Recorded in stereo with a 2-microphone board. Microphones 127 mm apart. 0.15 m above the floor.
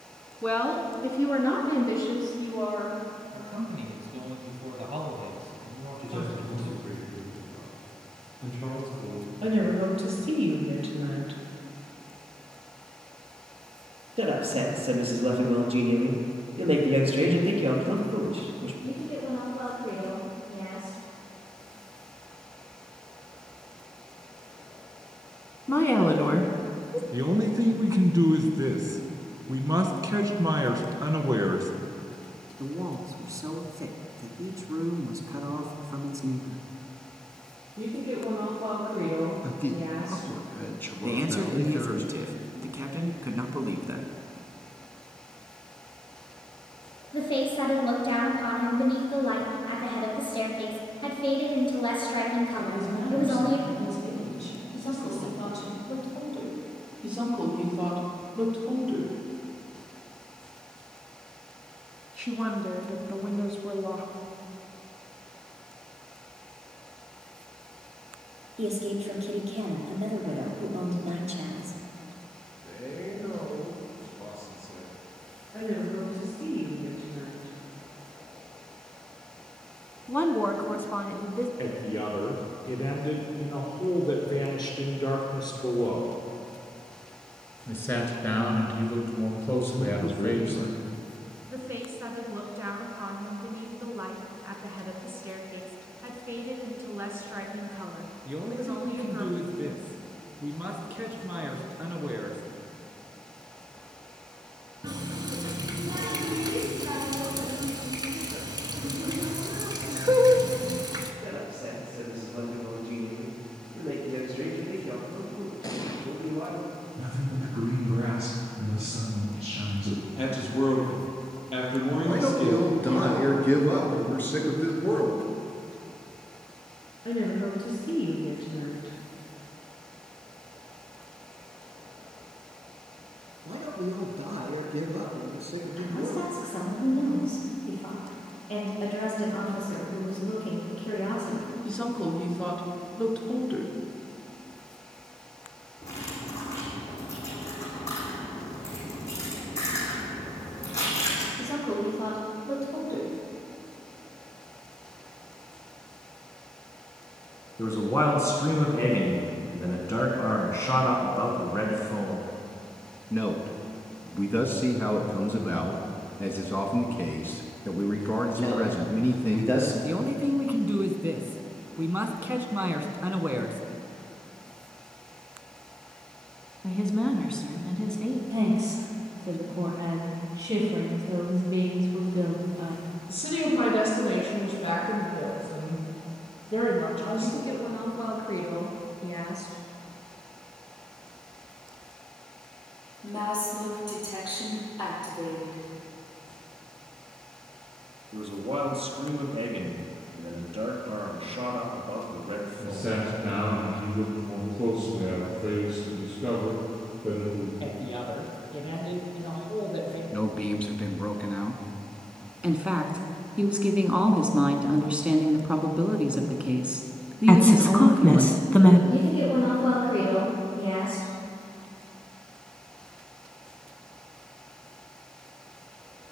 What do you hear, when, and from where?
0.4 s a woman speaking: 10° left (ahead or behind), 1.3 m; by 3.0 s 35° left (ahead or behind), 3.5 m
3.3 s a man speaking: 60° right (ahead or behind), 2.5 m
6.0 s a man speaking: 45° left (ahead or behind), 5 m
9.4 s a woman speaking: 50° right (ahead or behind), 3.5 m
14.2 s a man speaking: 50° right (ahead or behind), 2.5 m
18.8 s a woman speaking: 50° left (ahead or behind), 2.5 m
25.7 s a woman speaking: 20° left (ahead or behind), 1.1 m
27.1 s a man speaking: 30° right (ahead or behind), 1.3 m
32.6 s a man speaking: 25° right (ahead or behind), 1.4 m
37.8 s a woman speaking: 25° right (ahead or behind), 3 m
39.4 s a man speaking: 15° left (ahead or behind), 1.1 m
41.0 s a man speaking: 25° right (ahead or behind), 1.1 m
47.1 s a woman speaking: 40° left (ahead or behind), 2.5 m
52.6 s a woman speaking: 65° left (ahead or behind), 5 m
54.7 s a woman speaking: 55° left (ahead or behind), 5 m
57.0 s a woman speaking: 10° right (ahead or behind), 4 m
62.2 s a woman speaking: 5° left (ahead or behind), 1.3 m
68.6 s a woman speaking: 60° right (ahead or behind), 3 m
72.6 s a man speaking: 20° left (ahead or behind), 3 m
75.5 s a woman speaking: 15° left (ahead or behind), 3.5 m
80.1 s a woman speaking: 15° left (ahead or behind), 1.0 m
81.6 s a man speaking: 35° left (ahead or behind), 2 m
87.7 s a man speaking: 20° left (ahead or behind), 2 m
89.7 s a man speaking: 50° left (ahead or behind), 1.6 m
91.5 s a woman speaking: 20° right (ahead or behind), 2 m
98.2 s a man speaking: 15° right (ahead or behind), 1.9 m
104.8 s a running tap: 35° right (ahead or behind), 1.0 m
111.2 s a man speaking: 15° right (ahead or behind), 4.5 m
115.6 s an explosion: 30° left (ahead or behind), 0.9 m
117.0 s a man speaking: 45° right (ahead or behind), 4 m
120.2 s a man speaking: 50° left (ahead or behind), 3.5 m
122.0 s a man speaking: 15° left (ahead or behind), 2.5 m
127.0 s a woman speaking: 45° left (ahead or behind), 1.8 m
133.4 s a man speaking: 60° right (ahead or behind), 3 m
135.8 s a woman speaking: 75° left (ahead or behind), 5 m
141.7 s a woman speaking: 10° left (ahead or behind), 2 m
145.8 s cutlery clinking: 65° left (ahead or behind), 4 m
151.4 s a woman speaking: 25° left (ahead or behind), 4.5 m
157.6 s a man speaking: 25° left (ahead or behind), 1.4 m
163.1 s a man speaking: 20° left (ahead or behind), 1.2 m
168.4 s a man speaking: 20° left (ahead or behind), 3 m
169.8 s a man speaking: 15° right (ahead or behind), 1.1 m
176.6 s a woman speaking: 5° left (ahead or behind), 1.3 m
178.3 s a woman speaking: 30° right (ahead or behind), 3.5 m
183.1 s a woman speaking: 55° left (ahead or behind), 2.5 m
187.2 s a woman speaking: 30° left (ahead or behind), 3 m
193.0 s a woman speaking: 35° left (ahead or behind), 5 m
198.1 s a man speaking: 50° right (ahead or behind), 2 m
202.6 s a man speaking: 10° right (ahead or behind), 2.5 m
207.6 s a man speaking: 45° left (ahead or behind), 2.5 m
210.1 s a man speaking: 10° left (ahead or behind), 1.2 m
212.4 s a woman speaking: 10° right (ahead or behind), 1.2 m
217.3 s a woman speaking: 10° left (ahead or behind), 1.0 m
218.9 s a woman speaking: 45° left (ahead or behind), 2.5 m